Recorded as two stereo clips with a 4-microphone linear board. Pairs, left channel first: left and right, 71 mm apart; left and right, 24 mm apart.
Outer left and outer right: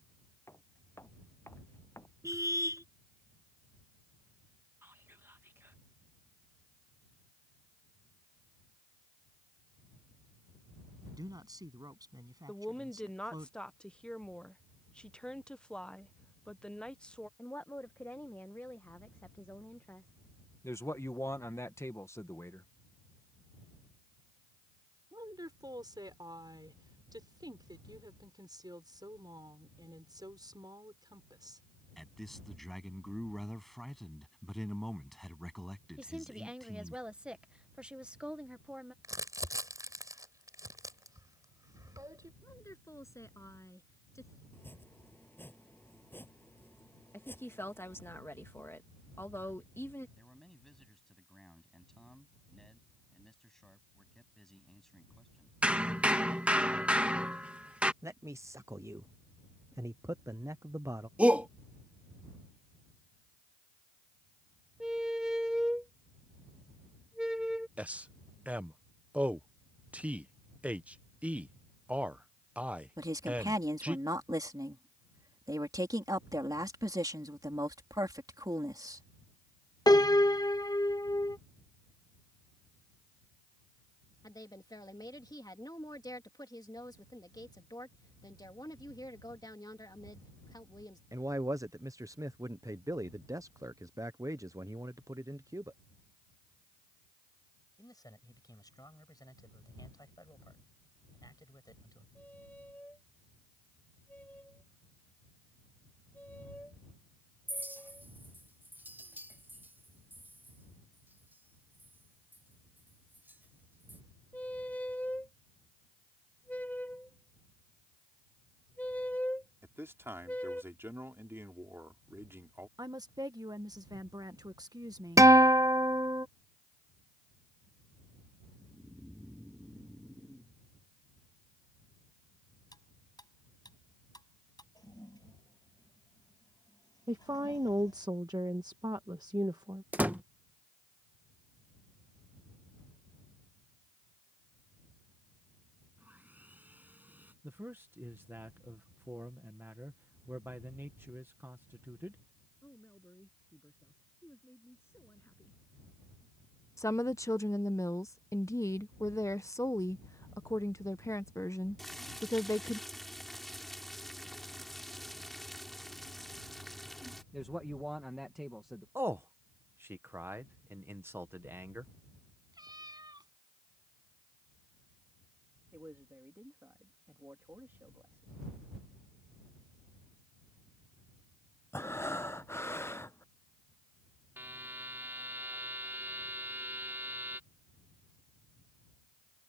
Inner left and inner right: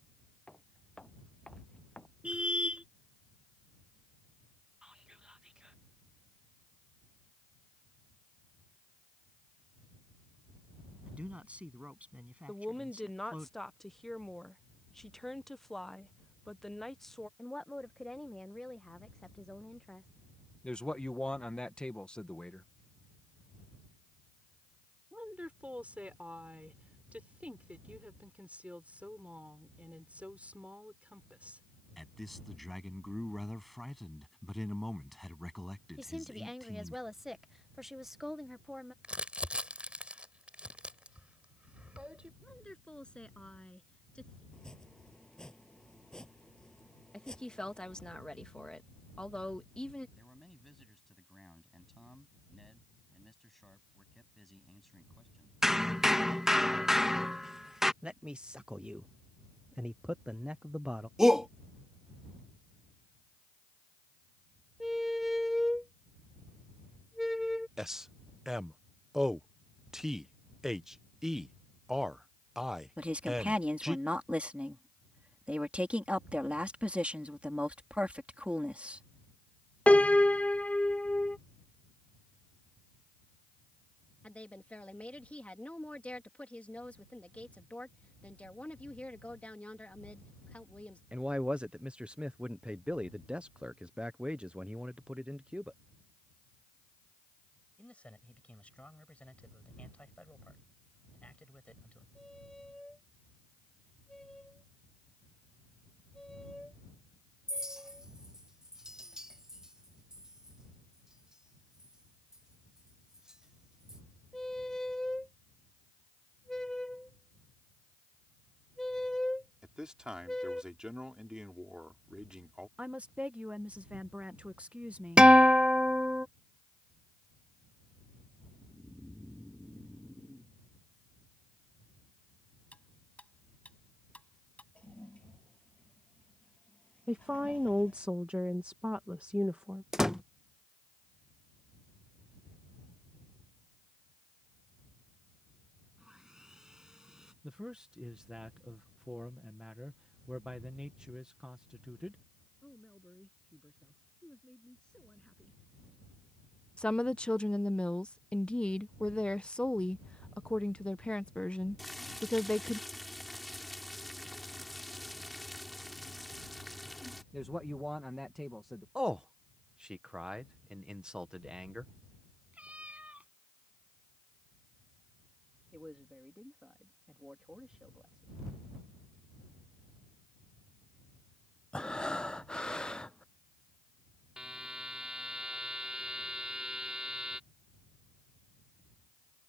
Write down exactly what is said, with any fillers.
Do not see the ropes manufactured. The woman did not stop to hear more. She turned to fly, but the knight swore. And what motive could any man really have except his own interest? There's what you want on that table, said the waiter. Wonderful, say I, to think that you have been concealed so long and in so small a compass. At this the dragon grew rather frightened, but in a moment had recollected his She seemed to be angry as well as sick, for she was scolding her poor mother. Wonderful, say I. To I think he felt I was not ready for it. Although, even... There were many visitors to the ground, and Tom, Ned, and Mister Sharp were kept busy answering questions. Let me suckle you. And he put the neck of the bottle... Oh! S M O T H E R I. But his companions were not listening. They were taking up their last positions with the most perfect coolness. Had they been fairly mated, he had no more dared to put his nose within the gates of Dort than dare one of you here to go down yonder amid Count William's... And why was it that Mister Smith wouldn't pay Billy, the desk clerk, his back wages when he wanted to put it into Cuba? In the Senate, he became a strong representative of the anti-federal party, and acted with it until... At this time, there was a general Indian war raging all... I must beg you and Missus Van Brandt to excuse me. A fine old soldier in spotless uniform. The first is that of form and matter, whereby the nature is constituted. Oh, Melbury, she burst out, you have made me so unhappy. Some of the children in the mills, indeed, were there solely, according to their parents' version, because they could... There's what you want on that table, said the... Oh, she cried in insulted anger. It was very dignified and wore tortoiseshell glasses.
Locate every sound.
0.5 s footsteps: 40° left (ahead or behind)
2.2 s a car horn: 50° right (ahead or behind)
4.8 s whispering: 35° right (ahead or behind)
11.1 s a man speaking: 70° right (ahead or behind)
12.5 s a woman speaking: 15° left (ahead or behind)
17.4 s a woman speaking: 30° left (ahead or behind)
20.6 s a man speaking: 45° left (ahead or behind)
25.1 s a woman speaking: 85° right
32.0 s a man speaking: centre (ahead or behind)
36.0 s a woman speaking: 15° right (ahead or behind)
39.0 s crumpling: 55° right (ahead or behind)
42.4 s a woman speaking: 45° left (ahead or behind)
44.5 s chopping: 30° left (ahead or behind)
47.1 s a woman speaking: 40° left (ahead or behind)
50.2 s a man speaking: 5° left (ahead or behind)
55.6 s hammering: 20° right (ahead or behind)
58.0 s a man speaking: 45° right (ahead or behind)
61.2 s a shout: 20° right (ahead or behind)
64.8 s a squeak: 10° right (ahead or behind)
67.8 s a man speaking: 20° right (ahead or behind)
73.0 s a woman speaking: 65° right (ahead or behind)
79.9 s a piano: 75° left (ahead or behind)
84.2 s a woman speaking: 75° left (ahead or behind)
91.1 s a man speaking: 55° right (ahead or behind)
97.8 s a man speaking: 70° left (ahead or behind)
102.2 s a squeak: 25° left (ahead or behind)
107.5 s a clink: 30° right (ahead or behind)
114.3 s a squeak: 25° left (ahead or behind)
119.6 s a man speaking: 35° right (ahead or behind)
122.8 s a woman speaking: 70° right (ahead or behind)
125.2 s a guitar: 50° right (ahead or behind)
128.6 s snoring: centre (ahead or behind)
132.7 s cutlery clinking: 80° left
134.8 s a toilet flushing: 70° left (ahead or behind)
137.1 s a woman speaking: 75° right (ahead or behind)
139.9 s a door slam: 25° right (ahead or behind)
146.0 s sawing: 25° right (ahead or behind)
147.4 s a man speaking: 35° right (ahead or behind)
152.6 s a man speaking: 35° left (ahead or behind)
156.8 s a woman speaking: 50° left (ahead or behind)
161.8 s boiling: centre (ahead or behind)
167.3 s a man speaking: 5° right (ahead or behind)
168.9 s a man speaking: 35° right (ahead or behind)
172.5 s a cat meowing: 80° right
175.7 s a man speaking: 35° right (ahead or behind)
181.7 s breathing: 40° left (ahead or behind)
184.4 s a buzzer: 35° right (ahead or behind)